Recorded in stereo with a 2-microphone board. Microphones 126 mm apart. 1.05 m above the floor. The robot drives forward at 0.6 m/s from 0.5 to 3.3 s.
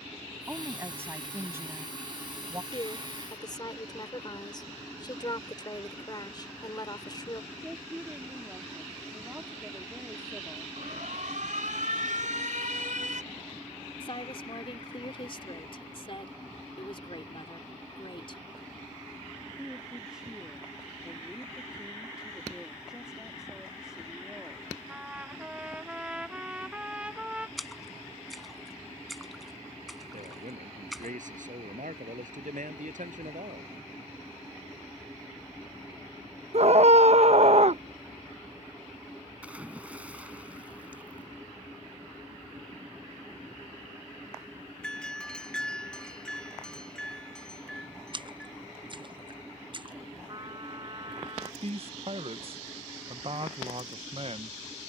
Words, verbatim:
Only outside danger. What? You, at the sight which met her eyes, she dropped the tray with a crash and let off a shrill. Both Peter and Nina were altogether very civil. Cyrus Morgan cleared his throat and said, "It was great, Mother, great." He would good cheer and lead the king to the door just outside the city wall. There are women whose grace is so remarkable as to demand the attention of all. These pirates, a bad lot of men,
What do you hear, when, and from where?
0.5 s a woman speaking: 20° right (ahead or behind)
2.7 s a woman speaking: 40° left (ahead or behind); by 7.4 s 35° left (ahead or behind)
7.5 s a woman speaking: 15° right (ahead or behind)
10.8 s an alarm: 75° right (ahead or behind)
14.0 s a woman speaking: 45° left (ahead or behind)
19.6 s a woman speaking: 5° right (ahead or behind)
24.9 s a trumpet: 10° right (ahead or behind)
27.6 s a splash: centre (ahead or behind)
30.1 s a man speaking: 85° right
36.5 s a scream: 55° right (ahead or behind)
39.4 s a splash: 10° right (ahead or behind)
44.8 s a doorbell: 5° left (ahead or behind)
48.1 s a splash: 40° right (ahead or behind)
50.3 s a trumpet: 35° right (ahead or behind)
51.6 s a man speaking: 50° right (ahead or behind)